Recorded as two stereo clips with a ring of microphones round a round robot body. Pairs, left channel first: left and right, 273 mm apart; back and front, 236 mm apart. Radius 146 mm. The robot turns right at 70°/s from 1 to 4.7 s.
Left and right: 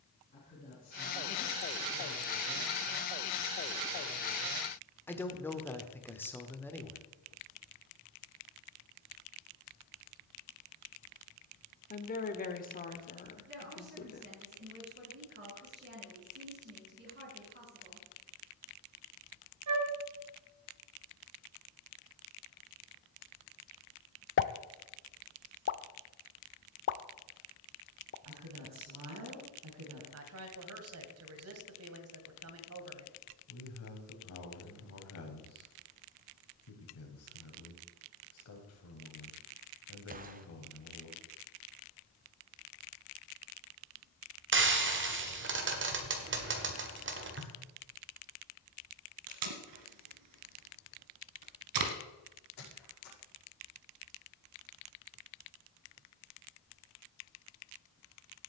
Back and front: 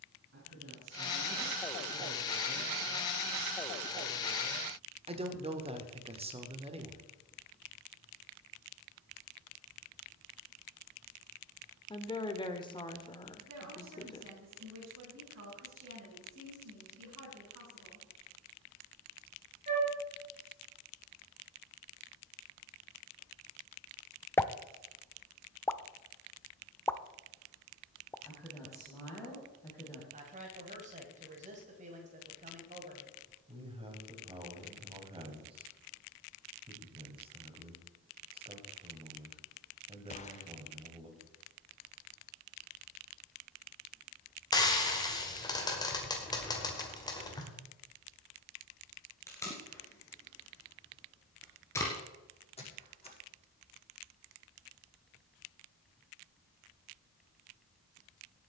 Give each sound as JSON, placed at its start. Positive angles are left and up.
{"t": 0.3, "sound": "a woman speaking", "azimuth_deg": 30, "distance_m": 5.5}
{"t": 5.1, "sound": "a man speaking", "azimuth_deg": 15, "distance_m": 1.5}
{"t": 11.9, "sound": "a woman speaking", "azimuth_deg": 125, "distance_m": 1.5}
{"t": 13.5, "sound": "a woman speaking", "azimuth_deg": -40, "distance_m": 5.0}
{"t": 19.7, "sound": "a flute", "azimuth_deg": -65, "distance_m": 2.5}
{"t": 24.4, "sound": "a pop", "azimuth_deg": 105, "distance_m": 0.6}
{"t": 28.2, "sound": "a woman speaking", "azimuth_deg": -105, "distance_m": 3.0}
{"t": 30.1, "sound": "a man speaking", "azimuth_deg": -60, "distance_m": 2.0}
{"t": 33.5, "sound": "a man speaking", "azimuth_deg": 65, "distance_m": 3.0}
{"t": 40.1, "sound": "a gunshot", "azimuth_deg": -135, "distance_m": 0.8}
{"t": 44.5, "sound": "frying", "azimuth_deg": -110, "distance_m": 1.7}
{"t": 49.3, "sound": "tape being pulled", "azimuth_deg": -100, "distance_m": 1.7}
{"t": 52.6, "sound": "a squeak", "azimuth_deg": 115, "distance_m": 6.5}